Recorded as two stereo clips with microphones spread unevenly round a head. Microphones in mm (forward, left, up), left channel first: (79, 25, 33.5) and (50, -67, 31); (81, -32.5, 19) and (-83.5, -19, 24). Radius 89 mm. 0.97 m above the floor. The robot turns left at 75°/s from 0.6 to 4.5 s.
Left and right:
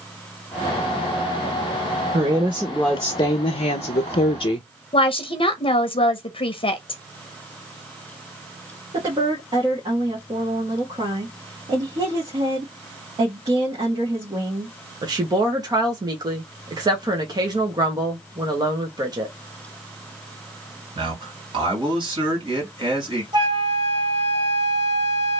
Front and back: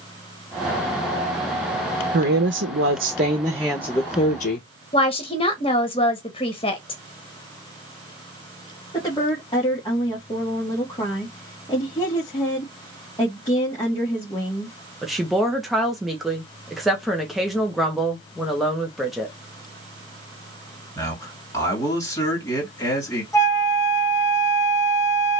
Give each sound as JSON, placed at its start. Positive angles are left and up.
{"t": 2.1, "sound": "a woman speaking", "azimuth_deg": -155, "distance_m": 0.5}
{"t": 4.9, "sound": "a woman speaking", "azimuth_deg": 50, "distance_m": 0.7}
{"t": 8.9, "sound": "a woman speaking", "azimuth_deg": -70, "distance_m": 1.5}
{"t": 15.0, "sound": "a woman speaking", "azimuth_deg": -95, "distance_m": 1.0}
{"t": 20.9, "sound": "a man speaking", "azimuth_deg": -75, "distance_m": 2.5}
{"t": 23.3, "sound": "a flute", "azimuth_deg": -75, "distance_m": 1.5}